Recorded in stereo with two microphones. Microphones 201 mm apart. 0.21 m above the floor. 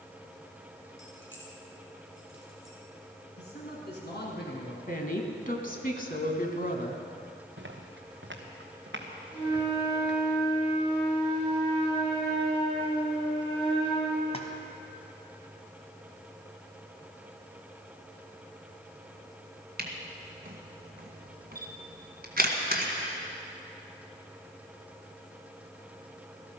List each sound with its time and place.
1.0 s keys jangling: 70° left (ahead or behind), 2 m; by 2.8 s 80° left, 4.5 m
3.4 s a man speaking: 60° left (ahead or behind), 2.5 m
4.9 s a woman speaking: 45° left (ahead or behind), 1.7 m
7.6 s footsteps: 75° right (ahead or behind), 1.7 m; by 10.2 s 60° right (ahead or behind), 3 m
9.3 s a flute: 35° left (ahead or behind), 7.5 m
14.3 s a splash: 30° left (ahead or behind), 1.5 m
19.8 s a camera shutter: 50° right (ahead or behind), 1.9 m